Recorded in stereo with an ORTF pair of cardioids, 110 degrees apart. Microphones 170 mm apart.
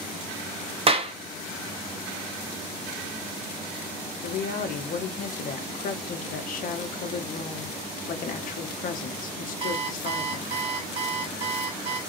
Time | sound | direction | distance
0.9 | a clap | 35° right | 0.6 m
4.2 | a woman speaking | 55° left | 0.9 m
9.6 | an alarm clock | 35° right | 1.8 m